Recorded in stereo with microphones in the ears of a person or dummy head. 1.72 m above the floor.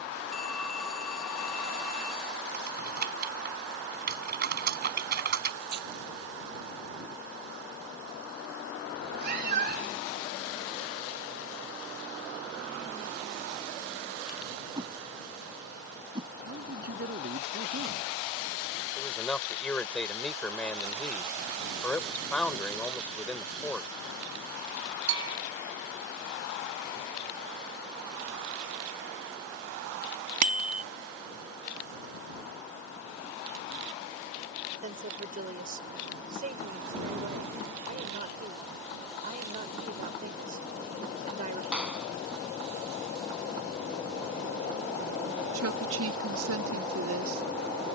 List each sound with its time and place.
0.3 s a phone ringing: 5° right (ahead or behind)
2.5 s typing on a keyboard: 50° right (ahead or behind)
5.6 s tearing paper: 65° right (ahead or behind)
8.9 s a cat meowing: 50° right (ahead or behind)
14.8 s a whoosh: 25° right (ahead or behind)
16.5 s a man speaking: 50° right (ahead or behind)
19.0 s a man speaking: centre (ahead or behind)
25.1 s a bell: 70° right (ahead or behind)
30.4 s a bicycle bell: 35° right (ahead or behind)
34.8 s a woman speaking: 50° right (ahead or behind)
41.7 s a clap: centre (ahead or behind)
45.5 s a woman speaking: 75° right (ahead or behind)